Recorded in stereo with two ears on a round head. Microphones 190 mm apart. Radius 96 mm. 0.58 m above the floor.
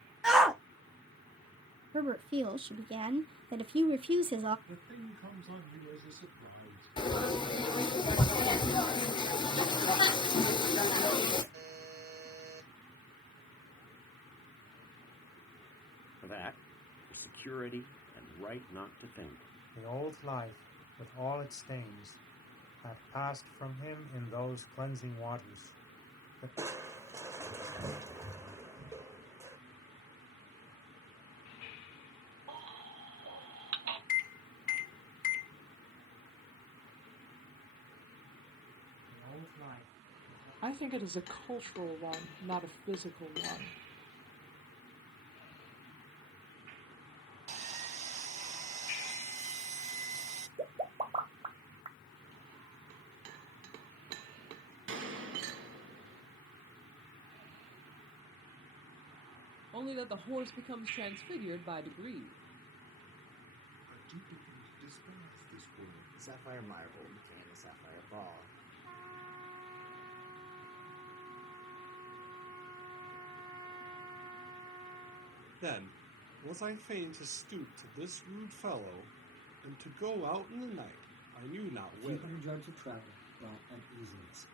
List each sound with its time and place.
0.2 s a shout: 5° right (ahead or behind), 1.1 m
1.9 s a woman speaking: 25° right (ahead or behind), 0.6 m
4.7 s a man speaking: 60° right (ahead or behind), 4 m
7.0 s frying: 25° left (ahead or behind), 2.5 m
11.5 s a buzzer: 50° right (ahead or behind), 1.9 m
16.2 s a man speaking: 10° left (ahead or behind), 0.9 m
19.8 s a man speaking: 20° left (ahead or behind), 1.1 m
26.6 s crushing: 15° right (ahead or behind), 0.6 m
32.5 s a baby crying: 75° right (ahead or behind), 1.5 m
34.1 s a microwave: 40° left (ahead or behind), 0.5 m
39.1 s a man speaking: 55° right (ahead or behind), 3.5 m
40.6 s a woman speaking: 25° right (ahead or behind), 1.2 m
47.5 s sawing: 30° right (ahead or behind), 0.7 m
50.6 s a pop: 25° right (ahead or behind), 1.2 m
54.9 s a gunshot: 65° right (ahead or behind), 1.8 m
59.7 s a woman speaking: 25° right (ahead or behind), 0.6 m
63.9 s a man speaking: 55° right (ahead or behind), 1.6 m
66.2 s a man speaking: 15° right (ahead or behind), 1.7 m
68.8 s a trumpet: 25° right (ahead or behind), 2.5 m
75.6 s a man speaking: 35° right (ahead or behind), 1.2 m
81.9 s a man speaking: 30° right (ahead or behind), 1.4 m